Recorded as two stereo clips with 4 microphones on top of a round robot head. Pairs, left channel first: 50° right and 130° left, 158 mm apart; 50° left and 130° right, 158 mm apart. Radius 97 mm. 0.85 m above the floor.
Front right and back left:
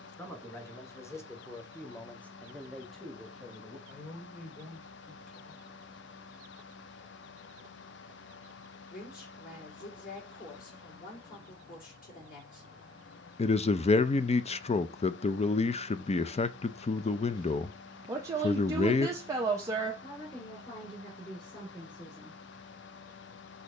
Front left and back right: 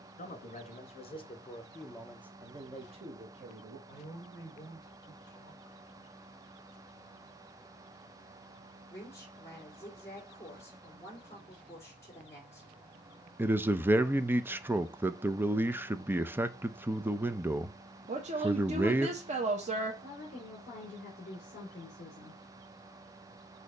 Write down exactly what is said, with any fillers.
Some of the regiments resisted for a few moments, and then they too were carried away. I only want to talk. Lynch ran a zigzag course from one clump of bush to the next. It is a very neat stroke that the release should be effected through the window. What shall we do with this fellow, sir? I reckon you'll find you have to do something, Susan.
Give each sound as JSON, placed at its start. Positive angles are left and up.
{"t": 0.2, "sound": "a man speaking", "azimuth_deg": 20, "distance_m": 1.8}
{"t": 3.9, "sound": "a man speaking", "azimuth_deg": -15, "distance_m": 2.5}
{"t": 8.9, "sound": "a woman speaking", "azimuth_deg": -20, "distance_m": 3.0}
{"t": 13.4, "sound": "a man speaking", "azimuth_deg": -55, "distance_m": 0.5}
{"t": 18.1, "sound": "a woman speaking", "azimuth_deg": -165, "distance_m": 1.0}
{"t": 20.0, "sound": "a woman speaking", "azimuth_deg": 10, "distance_m": 2.5}